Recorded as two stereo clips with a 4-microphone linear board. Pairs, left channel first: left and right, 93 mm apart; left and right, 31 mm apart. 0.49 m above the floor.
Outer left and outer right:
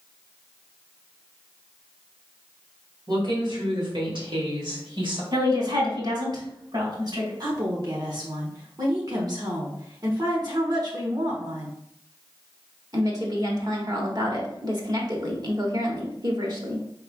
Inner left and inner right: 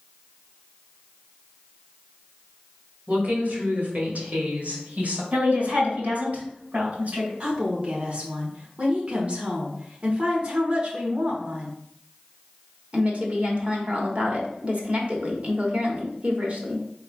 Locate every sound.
3.1 s a woman speaking: 55° right (ahead or behind), 2 m; by 5.2 s 60° right (ahead or behind), 1.9 m
5.3 s a woman speaking: 55° right (ahead or behind), 2 m
7.4 s a woman speaking: 45° right (ahead or behind), 1.0 m
12.9 s a woman speaking: 45° right (ahead or behind), 1.2 m